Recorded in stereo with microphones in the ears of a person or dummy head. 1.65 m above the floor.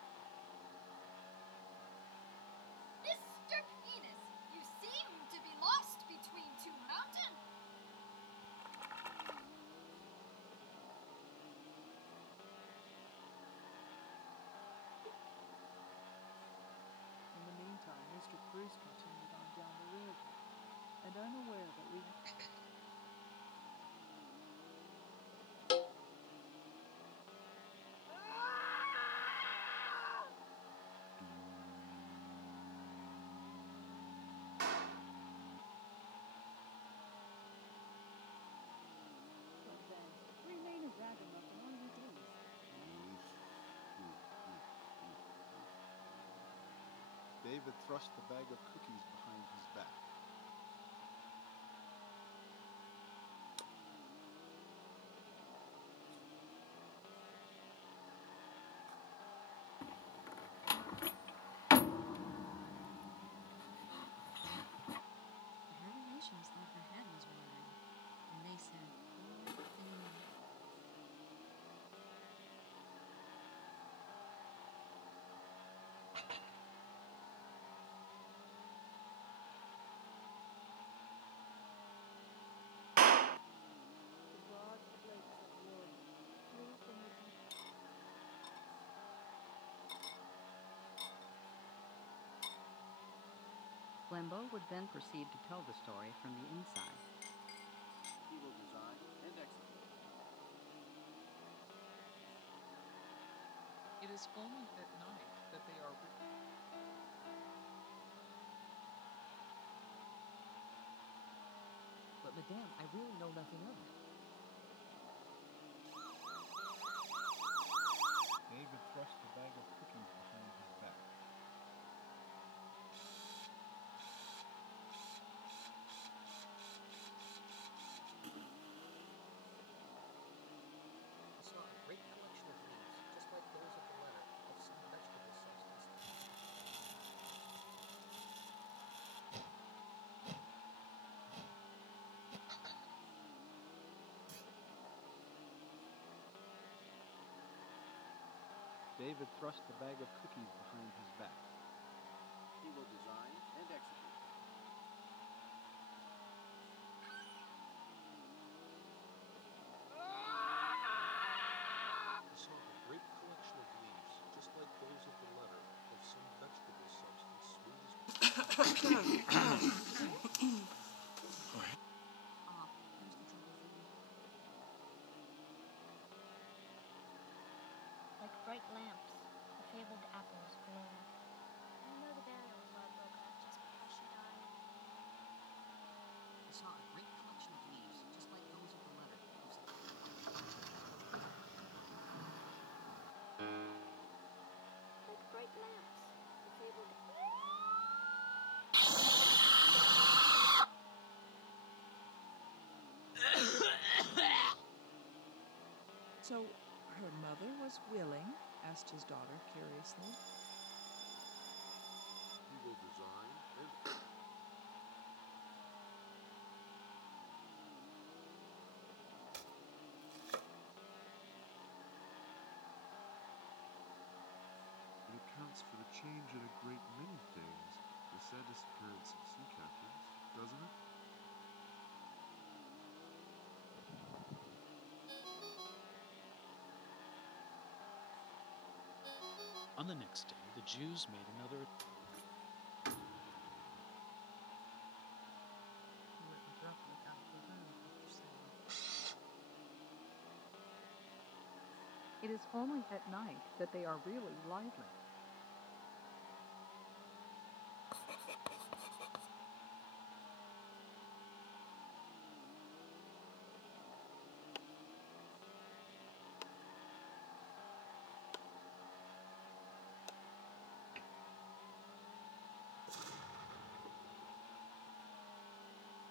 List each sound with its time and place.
3.0 s a shout: 50° right (ahead or behind); by 7.4 s 75° right (ahead or behind)
8.4 s a splash: 5° right (ahead or behind)
15.1 s a cowbell: 30° right (ahead or behind)
17.3 s a woman speaking: 25° left (ahead or behind)
22.2 s dishes clattering: 60° right (ahead or behind)
25.7 s a cowbell: 25° left (ahead or behind)
28.1 s a scream: 20° left (ahead or behind)
31.2 s singing: 45° right (ahead or behind)
34.6 s a clap: 55° right (ahead or behind)
39.6 s a woman speaking: 35° right (ahead or behind)
42.7 s laughter: 40° right (ahead or behind)
47.4 s a man speaking: 80° left
53.6 s a splash: 30° right (ahead or behind)
59.8 s a door slam: 25° left (ahead or behind)
65.7 s a woman speaking: 60° right (ahead or behind)
69.5 s a splash: 30° left (ahead or behind)
76.1 s dishes clattering: 25° right (ahead or behind)
83.0 s a clap: 40° right (ahead or behind)
84.3 s a woman speaking: 30° left (ahead or behind)
87.5 s cutlery clinking: 25° left (ahead or behind)
94.1 s a man speaking: centre (ahead or behind)
96.8 s a clink: 50° left (ahead or behind)
98.3 s a man speaking: 40° left (ahead or behind)
104.0 s a woman speaking: 5° right (ahead or behind)
106.2 s a piano: 70° left (ahead or behind)
112.2 s a man speaking: 65° left (ahead or behind)
115.8 s a siren: 90° right
118.5 s a man speaking: 35° right (ahead or behind)
122.9 s a drill: 65° right (ahead or behind)
128.2 s a splash: 30° right (ahead or behind)
131.4 s a man speaking: 50° right (ahead or behind)
136.0 s crumpling: 30° right (ahead or behind)
139.3 s a whoosh: 45° right (ahead or behind)
142.5 s dishes clattering: 25° right (ahead or behind)
144.3 s a clunk: 75° right (ahead or behind)
149.0 s a man speaking: centre (ahead or behind)
152.6 s a man speaking: 45° left (ahead or behind)
157.0 s a squeak: 40° right (ahead or behind)
159.9 s a scream: 15° left (ahead or behind)
162.3 s a man speaking: 75° right (ahead or behind)
168.1 s throat clearing: 90° left
172.5 s a woman speaking: 70° right (ahead or behind)
178.2 s a woman speaking: centre (ahead or behind)
181.8 s a woman speaking: 80° left
186.5 s a man speaking: 85° right
189.7 s a sliding door: 70° right (ahead or behind)
193.4 s a piano: 55° right (ahead or behind)
195.1 s a woman speaking: 25° left (ahead or behind)
197.1 s a siren: 25° right (ahead or behind)
198.7 s a scream: 15° right (ahead or behind)
203.2 s a cough: 45° left (ahead or behind)
206.2 s a woman speaking: 45° right (ahead or behind)
210.0 s a bell: 65° right (ahead or behind)
212.5 s a man speaking: 65° right (ahead or behind)
213.8 s a pop: 20° right (ahead or behind)
219.3 s chopping: 55° right (ahead or behind)
225.1 s a man speaking: 50° right (ahead or behind)
233.7 s footsteps: 60° left (ahead or behind)
235.1 s a ringtone: 25° right (ahead or behind)
239.8 s a man speaking: 5° right (ahead or behind)
241.8 s a door slam: 60° right (ahead or behind)
246.2 s a woman speaking: 65° right (ahead or behind)
248.7 s a drill: 70° right (ahead or behind)
252.2 s a woman speaking: centre (ahead or behind)
257.9 s writing: 30° left (ahead or behind)
264.6 s chopping: 10° left (ahead or behind)
270.9 s a cupboard door: 40° right (ahead or behind)
272.9 s an explosion: 60° right (ahead or behind)